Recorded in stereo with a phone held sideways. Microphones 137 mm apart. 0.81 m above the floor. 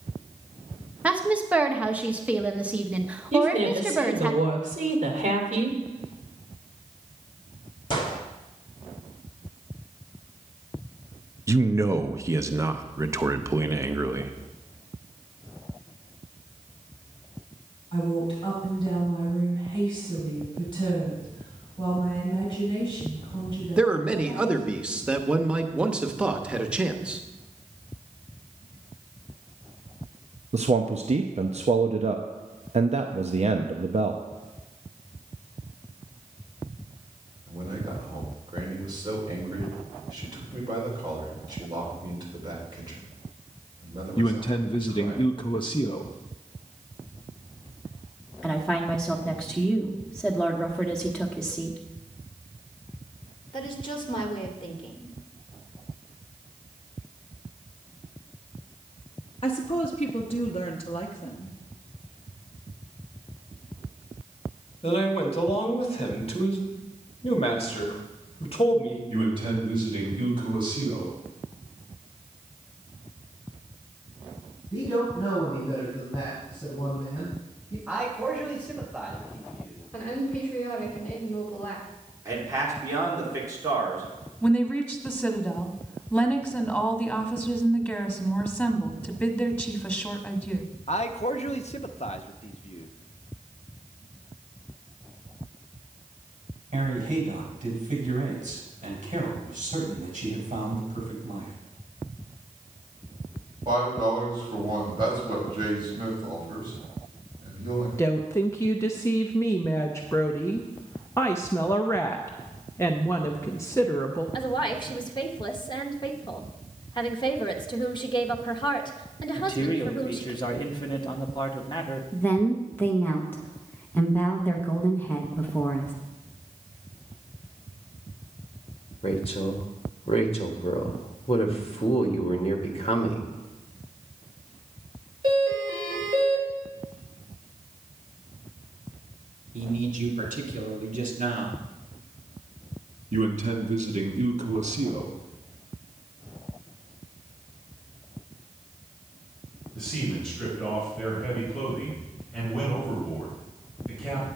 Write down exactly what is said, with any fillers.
Ask Miss Bird how she's feeling this evening. You've or if Mister Bird's had works either, have you? You know he has not, retorted Polina angrily. I walked up and down my room hastily, perturbed, while my imagination conjured... There are many other beasts that one might once have thought had a chance. The swamp was deep and swallowed it up, and that was the end of the bell. When I got home, Granny was so angry, she took me by the collar and she locked me into the back kitchen. You intend visiting Il Colosio? And I find myself next to you, said Lord Rufford as he took his seat. That is just my way of thinking. I suppose people do learn to like them. Then I went along with him to his new master, who told me... You intend visiting Il Colosio? He don't know any better than that, said one man. I cordially sympathize with you. An unpatriotic and ignoble act. And passed beyond the fixed stars. When they reached the citadel, Lennox and all the officers in the garrison were assembled to bid their chief a short adieu. I cordially sympathize with these views. Harry Haydock did figure eights, and Carol was certain that she had found the perfect life. Five dollars for one, that's what Jay Smith offers. Don't think you deceive me, Madge Brody. I smell a rat, and one of considerable. As a wife, she was faithless and faithful, having favorites to whom she gave up her heart, and a husband for whom creatures she... are infinite on the part of matter. Then they knelt, and bowed their golden head before us. Rachel, Rachel, girl, what a fool you were near becoming. He needs you particularly just now. You intend visiting Il Colosio? The seamen stripped off their heavy clothing and went overboard. The captain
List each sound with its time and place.
1.0 s a woman speaking: 10° right (ahead or behind), 0.8 m
3.3 s a woman speaking: 60° right (ahead or behind), 2.5 m
7.9 s a gunshot: 35° left (ahead or behind), 1.7 m
11.5 s a man speaking: 20° right (ahead or behind), 0.6 m
17.9 s a woman speaking: 35° left (ahead or behind), 6 m
23.8 s a man speaking: 5° right (ahead or behind), 0.9 m
30.5 s a man speaking: 50° right (ahead or behind), 0.6 m
37.5 s a man speaking: 30° right (ahead or behind), 3.5 m
44.2 s a man speaking: 35° left (ahead or behind), 0.6 m
48.4 s a woman speaking: 5° left (ahead or behind), 1.0 m
53.5 s a woman speaking: 35° left (ahead or behind), 2 m
59.4 s a woman speaking: 45° left (ahead or behind), 0.9 m
64.8 s a man speaking: 45° left (ahead or behind), 1.8 m
69.1 s a man speaking: 35° right (ahead or behind), 4.5 m
74.7 s a man speaking: 40° left (ahead or behind), 4 m
77.9 s a man speaking: 10° right (ahead or behind), 3.5 m
79.9 s a woman speaking: 10° left (ahead or behind), 2.5 m
82.2 s a man speaking: 25° right (ahead or behind), 2.5 m
84.4 s a woman speaking: 10° left (ahead or behind), 1.3 m
90.9 s a man speaking: 50° left (ahead or behind), 0.8 m
96.7 s a man speaking: 60° right (ahead or behind), 4 m
103.7 s a man speaking: 35° right (ahead or behind), 5 m
108.0 s a woman speaking: 20° left (ahead or behind), 0.7 m
114.3 s a woman speaking: 35° left (ahead or behind), 0.9 m
119.3 s a man speaking: 30° left (ahead or behind), 1.3 m
122.1 s a woman speaking: 15° left (ahead or behind), 0.8 m
129.0 s a woman speaking: 45° left (ahead or behind), 1.4 m
135.2 s a doorbell: 35° right (ahead or behind), 5 m
139.5 s a man speaking: 65° right (ahead or behind), 2.5 m
143.1 s a man speaking: 55° right (ahead or behind), 1.6 m
149.7 s a man speaking: 5° left (ahead or behind), 4 m